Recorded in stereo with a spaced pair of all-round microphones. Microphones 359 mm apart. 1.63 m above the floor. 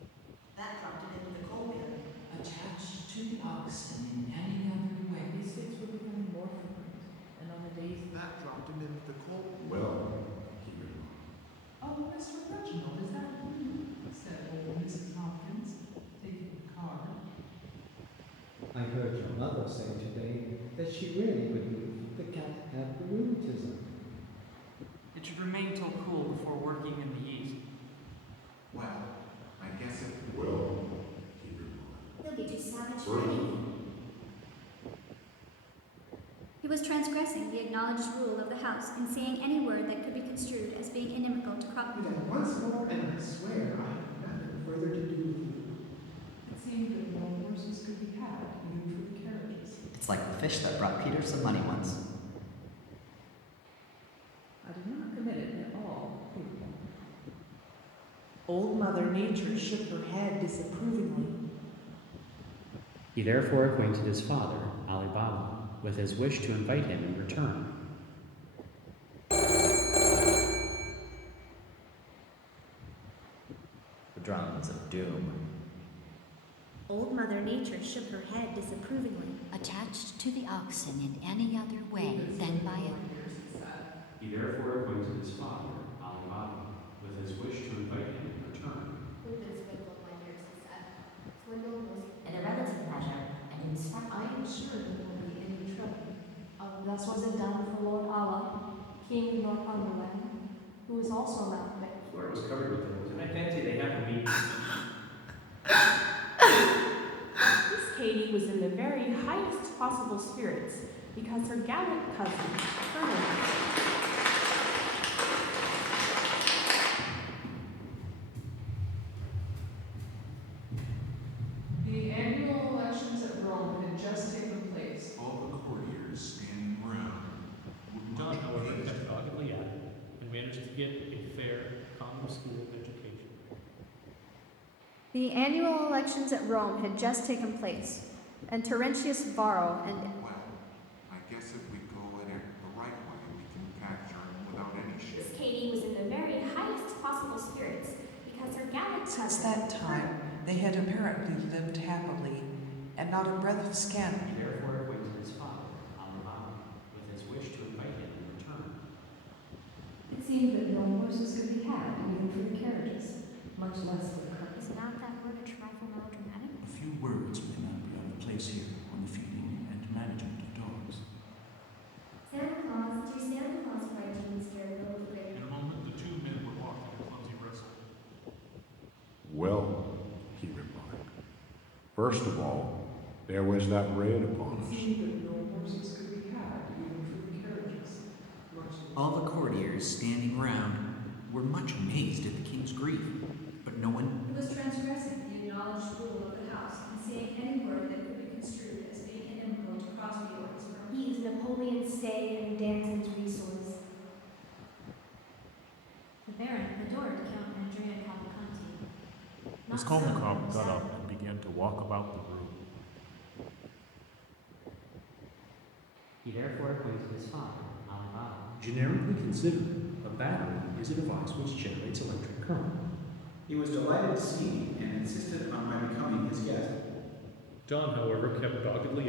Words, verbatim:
That dropped it into the coal bin. Attached to the oxen in any other way. These things were becoming more frequent, and on the days that dropped him into the coal. Well, he remarked. Oh, Mister Reginald, is that you? Said old Missus Hopkins, taking the card. I heard your mother say today that she really believed the cat had the rheumatism. It should remain till cool before working in the east. Well, I guess it will. He'll be too savage for anything. He was transgressing the acknowledged rule of the house in saying any word that could be construed as being inimical to Crockett. Then once more, and I swear I have nothing further to do with you. It seemed that more horses could be had in neutral carriages. It's like the fish that brought Peter some money once. I did not commit it at all. Old Mother Nature shook her head disapprovingly. He therefore acquainted his father, Ali Baba, with his wish to invite him in return. The drums of doom. Old Mother Nature shook her head disapprovingly. Attached to the oxen in any other way than by it. He therefore acquainted his father, Ali Baba, with his wish to invite him in return. We've been swindled, my dears, he said. Swindled was in a relative measure, and in fact, I am sure there will be any trouble. Um, thus was it done for Lord Allah, King of Northumberland, who was also mountebank. Where it was covered with those, and I fancy they have to be. Miss Katie was in the very highest possible spirits because her gallant cousin, Colonel. The annual elections at Rome had just taken place. All the courtiers standing around. Done doggedly at it and managed to get a fair, common school education. The annual elections at Rome had just taken place, and Terentius Varro and... Well, I guess if we go at it the right way, we can capture him without any shit. Miss Katie was in the very highest possible spirits because her gallant... Since that time, they had apparently lived happily, and not a breath of scandal. He therefore acquainted his father, Alibaba, with his wish to invite him in return. It seemed that no horses could be had, even for the carriages, much less for the cart. Is not that word a trifle melodramatic? A few words may not be out of place here on the feeding and management of dogs. Santa Claus, dear Santa Claus, cried Jean Scarecrow with great. In a moment, the two men were walking a clumsy wrestle. Well, he replied, first of all, there was that raid upon us. It seemed that no horses could be had, even for the carriages. All the courtiers standing round were much amazed at the king's grief, but no one who was transgressing the acknowledged rule of the house and saying any word that could be construed as being inimical to Crosby or his firm. He is Napoleon's stay and Danton's resource. The Baron adored Count Andrea Cavalcanti. Raskolnikov got up and began to walk about the room. He therefore acquainted his father, Alibaba. Generically considered, a battery is a device which generates electric current. He was delighted to see me and insisted on my becoming his guest. Don, however, kept doggedly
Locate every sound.
0.6 s a man speaking: 65° right (ahead or behind), 2.5 m
2.3 s a woman speaking: 80° right, 1.9 m
5.3 s a woman speaking: 10° right (ahead or behind), 1.0 m
8.1 s a man speaking: 40° right (ahead or behind), 1.0 m
9.5 s a man speaking: 40° left (ahead or behind), 2 m
11.8 s a woman speaking: 65° left (ahead or behind), 1.8 m
18.7 s a man speaking: 30° right (ahead or behind), 0.7 m
25.1 s a man speaking: 65° right (ahead or behind), 0.8 m
28.7 s a man speaking: 45° right (ahead or behind), 2.5 m
30.2 s a man speaking: 40° right (ahead or behind), 3.5 m
32.2 s a woman speaking: 5° right (ahead or behind), 2 m
36.6 s a woman speaking: 40° right (ahead or behind), 0.7 m
41.9 s a woman speaking: 20° left (ahead or behind), 3 m
46.4 s a woman speaking: 70° left (ahead or behind), 1.5 m
49.9 s a man speaking: 65° left (ahead or behind), 0.9 m
54.6 s a woman speaking: 10° right (ahead or behind), 0.8 m
58.5 s a woman speaking: 15° right (ahead or behind), 1.0 m
63.2 s a man speaking: 25° right (ahead or behind), 0.6 m
69.3 s a phone ringing: 15° left (ahead or behind), 0.5 m
74.2 s a man speaking: 5° left (ahead or behind), 0.8 m
76.9 s a woman speaking: 35° right (ahead or behind), 0.6 m
79.5 s a woman speaking: 85° left, 0.5 m
82.0 s a woman speaking: 50° right (ahead or behind), 2.5 m
84.2 s a man speaking: 50° right (ahead or behind), 3 m
89.2 s a woman speaking: centre (ahead or behind), 2.5 m
92.2 s a woman speaking: 55° right (ahead or behind), 2.5 m
94.1 s a woman speaking: 60° right (ahead or behind), 1.7 m
96.8 s a woman speaking: 70° left (ahead or behind), 0.8 m
102.0 s a man speaking: centre (ahead or behind), 3 m
104.3 s crying: 5° left (ahead or behind), 0.6 m
107.7 s a woman speaking: 5° right (ahead or behind), 1.0 m
112.2 s a rattle: 5° left (ahead or behind), 1.2 m
117.0 s a cupboard door: 50° right (ahead or behind), 1.5 m
121.8 s a woman speaking: 70° right (ahead or behind), 1.2 m
125.2 s a man speaking: 70° right (ahead or behind), 1.4 m
128.2 s a man speaking: 55° right (ahead or behind), 0.8 m
135.1 s a woman speaking: 5° right (ahead or behind), 0.5 m
140.2 s a man speaking: 55° left (ahead or behind), 0.9 m
145.1 s a woman speaking: 70° right (ahead or behind), 1.3 m
149.1 s a woman speaking: 75° right (ahead or behind), 0.8 m
154.3 s a man speaking: 60° left (ahead or behind), 1.3 m
160.1 s a woman speaking: 60° right (ahead or behind), 0.8 m
164.6 s a woman speaking: 60° left (ahead or behind), 0.7 m
166.6 s a man speaking: 75° left (ahead or behind), 0.9 m
172.3 s a woman speaking: 75° right (ahead or behind), 3 m
175.3 s a man speaking: 70° right (ahead or behind), 1.0 m
179.2 s a man speaking: 5° right (ahead or behind), 0.7 m
184.5 s a woman speaking: 30° right (ahead or behind), 3 m
189.0 s a man speaking: 60° left (ahead or behind), 0.7 m
194.3 s a woman speaking: 30° right (ahead or behind), 3 m
200.9 s a woman speaking: 5° left (ahead or behind), 2 m
206.3 s a woman speaking: 60° left (ahead or behind), 1.0 m
209.7 s a man speaking: 70° right (ahead or behind), 0.5 m
216.2 s a man speaking: 55° right (ahead or behind), 0.7 m
218.6 s a man speaking: 25° right (ahead or behind), 1.0 m
223.5 s a man speaking: 35° left (ahead or behind), 2 m
227.7 s a man speaking: 30° left (ahead or behind), 0.8 m